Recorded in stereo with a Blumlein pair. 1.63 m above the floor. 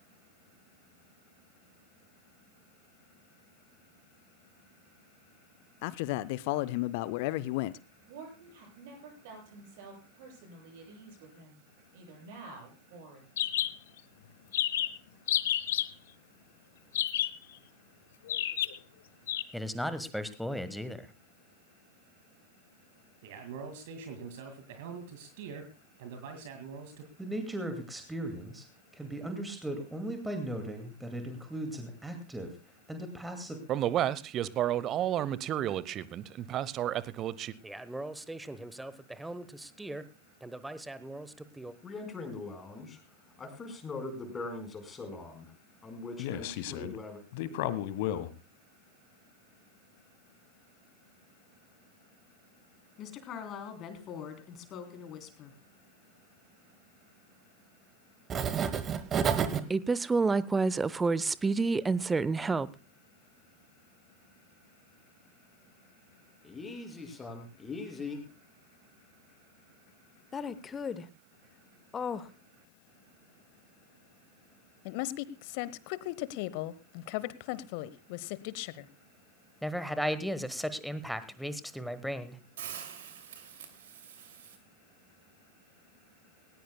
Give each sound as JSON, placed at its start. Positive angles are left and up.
{"t": 5.8, "sound": "a man speaking", "azimuth_deg": 50, "distance_m": 0.5}
{"t": 8.1, "sound": "a woman speaking", "azimuth_deg": -50, "distance_m": 8.0}
{"t": 13.4, "sound": "a bird", "azimuth_deg": 60, "distance_m": 0.8}
{"t": 19.5, "sound": "a man speaking", "azimuth_deg": 0, "distance_m": 1.4}
{"t": 23.2, "sound": "a man speaking", "azimuth_deg": -50, "distance_m": 2.0}
{"t": 27.2, "sound": "a man speaking", "azimuth_deg": -5, "distance_m": 2.0}
{"t": 33.7, "sound": "a man speaking", "azimuth_deg": -30, "distance_m": 0.8}
{"t": 37.6, "sound": "a man speaking", "azimuth_deg": -5, "distance_m": 1.1}
{"t": 41.8, "sound": "a man speaking", "azimuth_deg": 15, "distance_m": 4.5}
{"t": 46.2, "sound": "a man speaking", "azimuth_deg": 50, "distance_m": 1.5}
{"t": 53.0, "sound": "a woman speaking", "azimuth_deg": 30, "distance_m": 3.5}
{"t": 58.3, "sound": "writing", "azimuth_deg": -25, "distance_m": 1.3}
{"t": 59.7, "sound": "a woman speaking", "azimuth_deg": -15, "distance_m": 0.6}
{"t": 66.4, "sound": "a man speaking", "azimuth_deg": 15, "distance_m": 6.0}
{"t": 70.3, "sound": "a woman speaking", "azimuth_deg": 20, "distance_m": 1.1}
{"t": 74.8, "sound": "a woman speaking", "azimuth_deg": 45, "distance_m": 1.0}
{"t": 79.6, "sound": "a man speaking", "azimuth_deg": 0, "distance_m": 1.3}
{"t": 82.6, "sound": "a hiss", "azimuth_deg": -55, "distance_m": 2.5}